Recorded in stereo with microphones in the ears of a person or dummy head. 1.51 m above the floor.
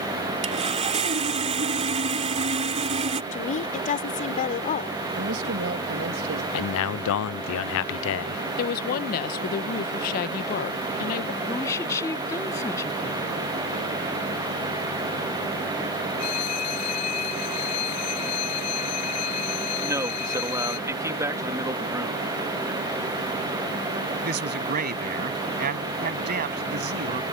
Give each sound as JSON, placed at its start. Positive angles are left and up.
{"t": 0.4, "sound": "sawing", "side_deg": -35}
{"t": 3.3, "sound": "a woman speaking", "side_deg": 40}
{"t": 5.2, "sound": "a man speaking", "side_deg": -75}
{"t": 6.5, "sound": "a man speaking", "side_deg": 75}
{"t": 8.6, "sound": "a woman speaking", "side_deg": 45}
{"t": 11.4, "sound": "a woman speaking", "side_deg": 15}
{"t": 16.2, "sound": "a phone ringing", "side_deg": 90}
{"t": 19.8, "sound": "a man speaking", "side_deg": -15}
{"t": 24.2, "sound": "a man speaking", "side_deg": -50}